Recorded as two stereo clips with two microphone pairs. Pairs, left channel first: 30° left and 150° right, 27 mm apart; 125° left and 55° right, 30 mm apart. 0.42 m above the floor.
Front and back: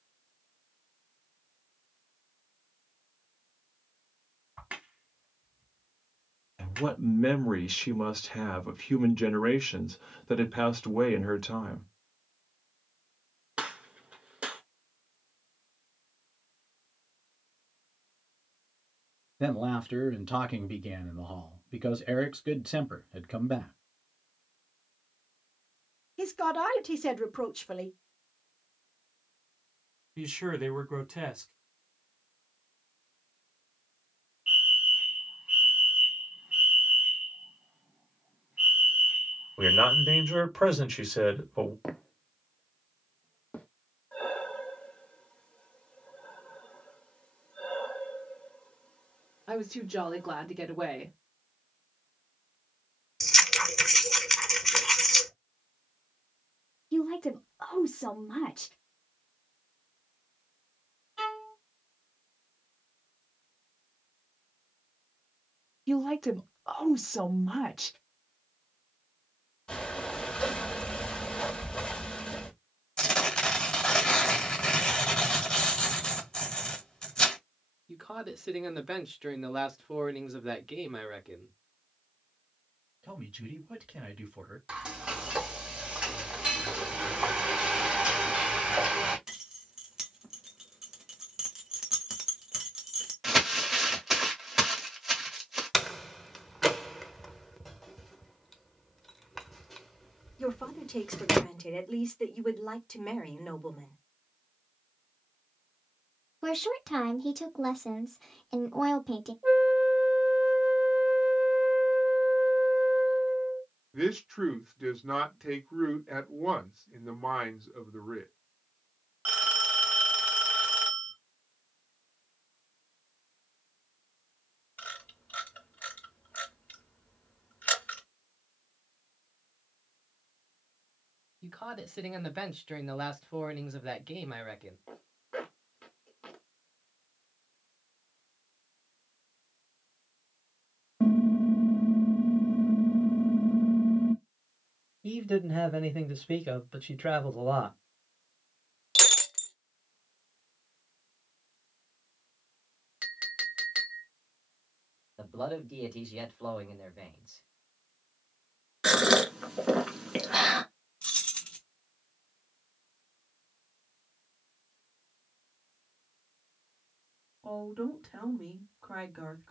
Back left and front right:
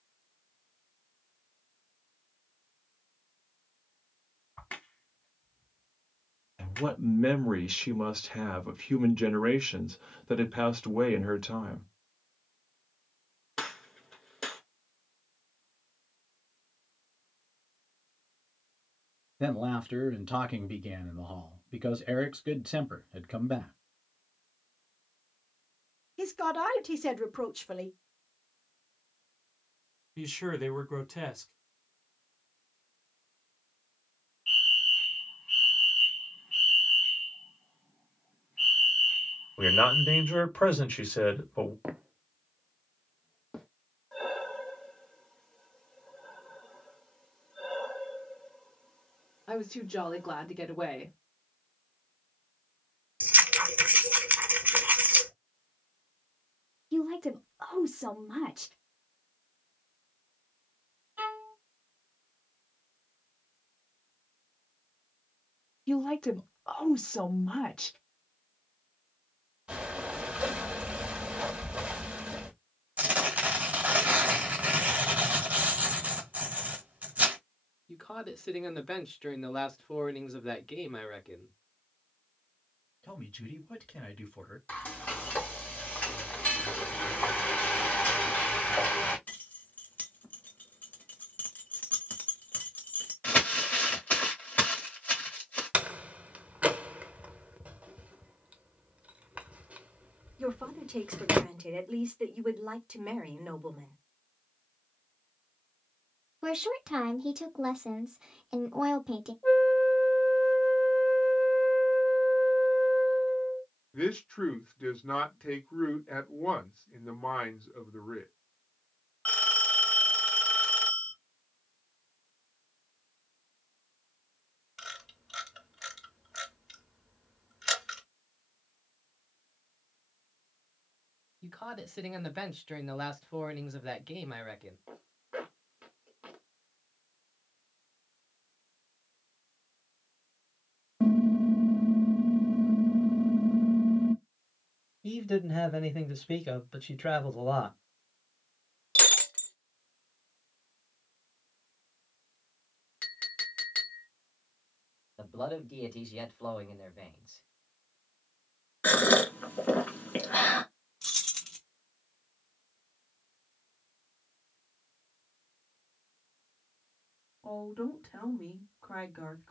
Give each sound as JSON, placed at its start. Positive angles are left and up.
{"t": 4.6, "sound": "a crack", "azimuth_deg": 170, "distance_m": 1.1}
{"t": 6.6, "sound": "a man speaking", "azimuth_deg": -80, "distance_m": 0.9}
{"t": 13.6, "sound": "a gunshot", "azimuth_deg": -150, "distance_m": 1.6}
{"t": 19.4, "sound": "a man speaking", "azimuth_deg": -95, "distance_m": 0.8}
{"t": 26.2, "sound": "a woman speaking", "azimuth_deg": 65, "distance_m": 0.8}
{"t": 30.2, "sound": "a man speaking", "azimuth_deg": -130, "distance_m": 1.2}
{"t": 34.5, "sound": "a fire alarm", "azimuth_deg": -165, "distance_m": 2.0}
{"t": 39.6, "sound": "a man speaking", "azimuth_deg": 135, "distance_m": 1.8}
{"t": 41.8, "sound": "footsteps", "azimuth_deg": -35, "distance_m": 0.5}
{"t": 44.1, "sound": "breathing", "azimuth_deg": 65, "distance_m": 1.0}
{"t": 49.5, "sound": "a woman speaking", "azimuth_deg": 155, "distance_m": 1.1}
{"t": 53.2, "sound": "scissors", "azimuth_deg": -45, "distance_m": 0.7}
{"t": 56.9, "sound": "a woman speaking", "azimuth_deg": 25, "distance_m": 0.8}
{"t": 61.2, "sound": "a violin", "azimuth_deg": -65, "distance_m": 0.8}
{"t": 65.9, "sound": "a woman speaking", "azimuth_deg": 130, "distance_m": 0.8}
{"t": 69.7, "sound": "breathing", "azimuth_deg": -10, "distance_m": 1.6}
{"t": 73.0, "sound": "tearing paper", "azimuth_deg": -20, "distance_m": 1.4}
{"t": 77.9, "sound": "a man speaking", "azimuth_deg": 175, "distance_m": 0.7}
{"t": 83.0, "sound": "a man speaking", "azimuth_deg": 165, "distance_m": 2.0}
{"t": 84.7, "sound": "frying", "azimuth_deg": 160, "distance_m": 2.0}
{"t": 89.3, "sound": "keys jangling", "azimuth_deg": 145, "distance_m": 1.0}
{"t": 93.2, "sound": "crumpling", "azimuth_deg": 135, "distance_m": 1.5}
{"t": 95.7, "sound": "a door slam", "azimuth_deg": -50, "distance_m": 0.8}
{"t": 100.4, "sound": "a woman speaking", "azimuth_deg": -15, "distance_m": 1.3}
{"t": 106.4, "sound": "a woman speaking", "azimuth_deg": -55, "distance_m": 0.8}
{"t": 109.4, "sound": "a flute", "azimuth_deg": 175, "distance_m": 1.8}
{"t": 113.9, "sound": "a man speaking", "azimuth_deg": 150, "distance_m": 1.1}
{"t": 119.2, "sound": "a phone ringing", "azimuth_deg": 175, "distance_m": 2.0}
{"t": 124.8, "sound": "a camera shutter", "azimuth_deg": 45, "distance_m": 1.4}
{"t": 131.4, "sound": "a man speaking", "azimuth_deg": -115, "distance_m": 1.0}
{"t": 134.9, "sound": "a zipper", "azimuth_deg": -10, "distance_m": 1.1}
{"t": 141.0, "sound": "typing on a keyboard", "azimuth_deg": 40, "distance_m": 1.1}
{"t": 145.0, "sound": "a man speaking", "azimuth_deg": -170, "distance_m": 1.5}
{"t": 148.9, "sound": "breaking glass", "azimuth_deg": 115, "distance_m": 0.7}
{"t": 153.0, "sound": "a clink", "azimuth_deg": 170, "distance_m": 1.3}
{"t": 155.2, "sound": "a man speaking", "azimuth_deg": 165, "distance_m": 2.0}
{"t": 158.8, "sound": "a gasp", "azimuth_deg": 140, "distance_m": 1.0}
{"t": 161.0, "sound": "keys jangling", "azimuth_deg": 60, "distance_m": 0.8}
{"t": 167.4, "sound": "a woman speaking", "azimuth_deg": 155, "distance_m": 2.5}